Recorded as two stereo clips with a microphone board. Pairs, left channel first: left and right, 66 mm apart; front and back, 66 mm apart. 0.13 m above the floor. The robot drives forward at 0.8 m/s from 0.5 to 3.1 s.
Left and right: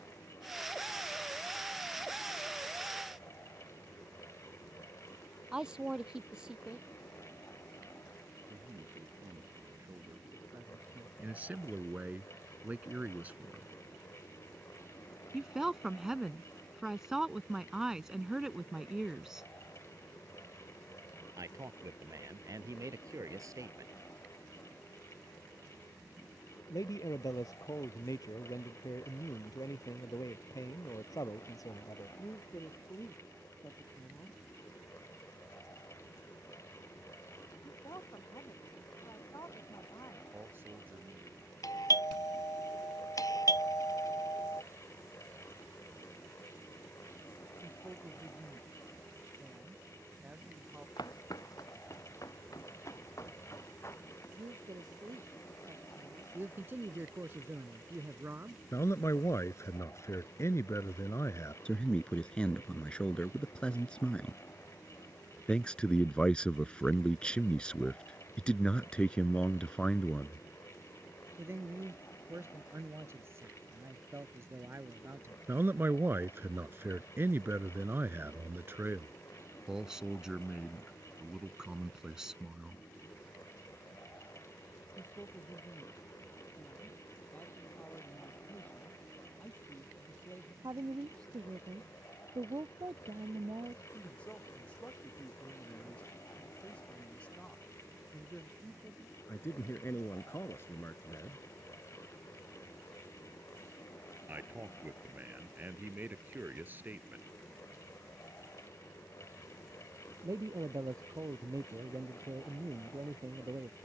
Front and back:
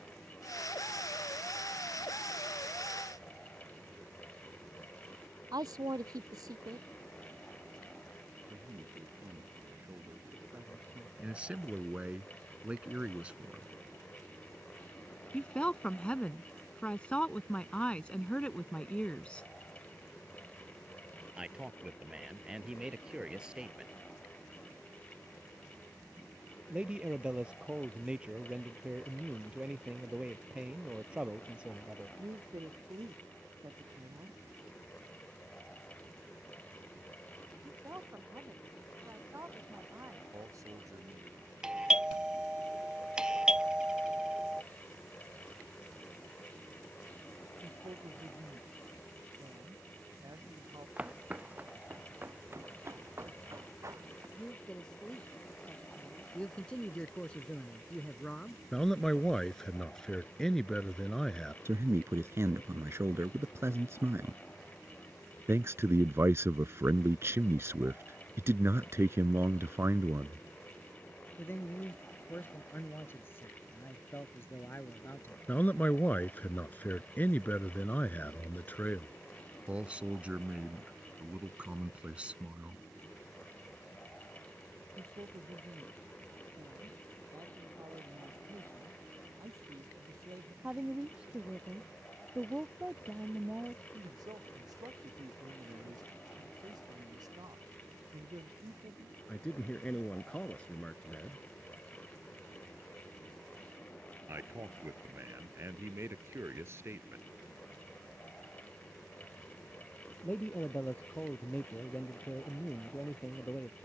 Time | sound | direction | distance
5.5 | a woman speaking | 165° right | ?
8.5 | a man speaking | 125° right | ?
11.2 | a man speaking | 125° right | ?
15.3 | a woman speaking | 25° right | ?
21.4 | a man speaking | 105° right | ?
26.7 | a man speaking | 110° left | ?
32.2 | a woman speaking | 140° left | ?
37.6 | a woman speaking | 125° left | ?
40.3 | a man speaking | 145° right | ?
41.6 | a doorbell | 105° left | ?
47.6 | a man speaking | 155° right | ?
51.0 | footsteps | 110° left | ?
54.4 | a woman speaking | 80° right | ?
56.3 | a man speaking | 65° right | ?
58.7 | a man speaking | 80° left | ?
61.6 | a man speaking | 160° left | ?
65.5 | a man speaking | 160° left | ?
71.4 | a man speaking | 45° right | ?
75.5 | a man speaking | 50° right | ?
79.7 | a man speaking | 150° right | ?
85.0 | a man speaking | 155° left | ?
90.6 | a woman speaking | 105° right | ?
93.9 | a man speaking | 165° left | ?
99.3 | a man speaking | 65° left | ?
104.3 | a man speaking | 140° right | ?
110.2 | a man speaking | 65° right | ?